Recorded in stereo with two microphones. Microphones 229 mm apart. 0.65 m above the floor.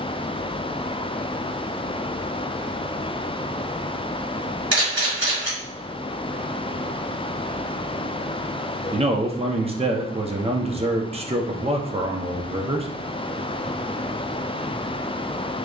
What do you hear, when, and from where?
4.7 s a camera shutter: 90° right, 1.7 m
8.9 s a man speaking: 25° right (ahead or behind), 0.5 m